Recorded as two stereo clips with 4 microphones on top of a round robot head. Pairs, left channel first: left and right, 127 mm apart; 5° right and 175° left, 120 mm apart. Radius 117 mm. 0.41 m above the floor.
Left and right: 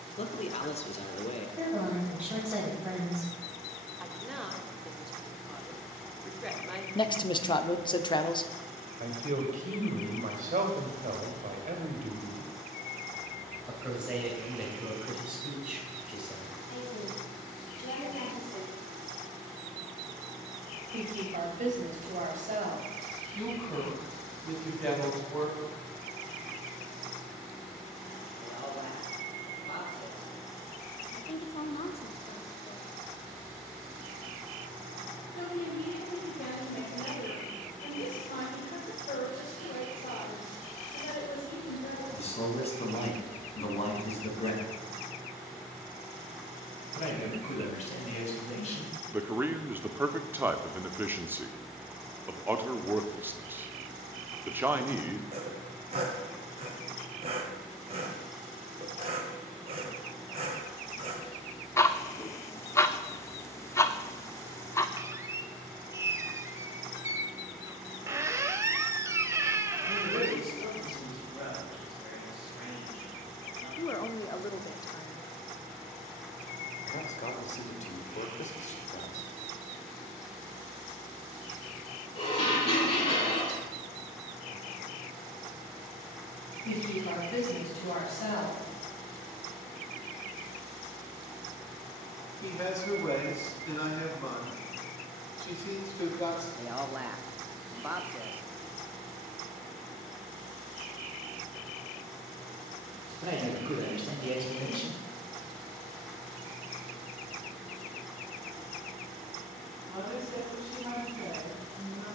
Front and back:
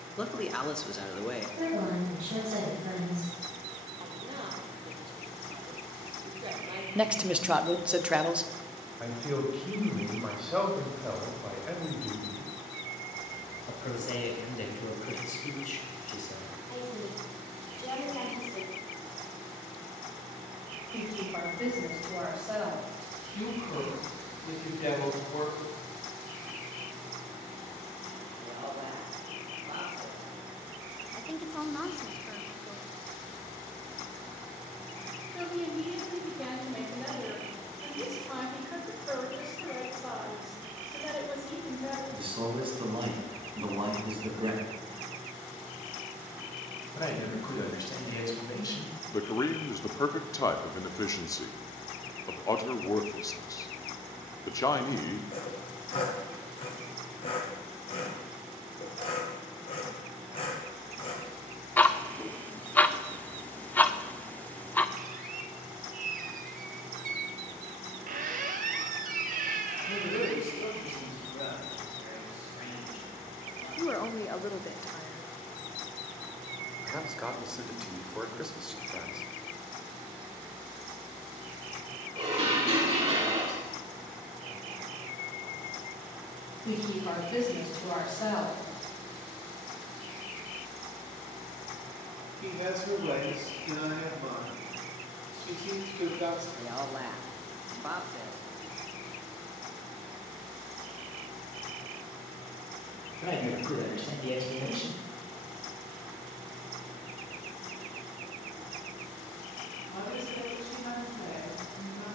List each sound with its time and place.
0.2 s a man speaking: 75° left, 1.1 m
1.6 s a woman speaking: 165° right, 3 m
4.0 s a woman speaking: 175° right, 1.7 m
7.0 s a man speaking: 100° left, 0.9 m
9.0 s a man speaking: 100° right, 2.5 m
13.7 s a man speaking: 10° right, 2.5 m
16.7 s a woman speaking: 60° left, 5 m
20.9 s a woman speaking: 105° right, 2.5 m
23.3 s a woman speaking: 5° left, 3.5 m
28.4 s a man speaking: 140° left, 6 m
31.2 s a woman speaking: 85° left, 1.1 m
35.3 s a woman speaking: 80° left, 2.5 m
42.1 s a man speaking: 130° left, 3.5 m
47.0 s a man speaking: 55° left, 3 m
49.1 s a man speaking: 30° right, 0.8 m
55.3 s sawing: 50° right, 1.7 m
61.8 s ticking: 55° left, 0.7 m
65.0 s a squeak: 160° right, 0.5 m
69.9 s a man speaking: 5° right, 6.5 m
73.8 s a woman speaking: 50° left, 0.8 m
76.8 s a man speaking: 90° left, 1.7 m
82.2 s dishes clattering: 135° left, 6 m
86.7 s a woman speaking: 50° left, 4 m
92.4 s a man speaking: 155° left, 5.5 m
96.6 s a man speaking: 145° right, 0.9 m
103.2 s a man speaking: 50° right, 1.9 m
109.9 s a woman speaking: 25° right, 5.5 m